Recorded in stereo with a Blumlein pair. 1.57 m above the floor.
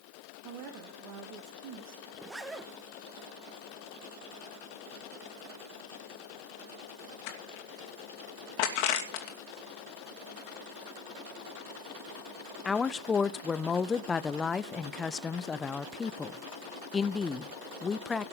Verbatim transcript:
However, while this piece Our sports were molded by the life and customs of our people. Indeed, we practice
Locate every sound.
0.4 s a woman speaking: 45° right, 3 m
2.1 s a zipper: 10° right, 1.4 m
7.3 s crushing: 45° left, 2.5 m
12.7 s a woman speaking: 15° left, 0.8 m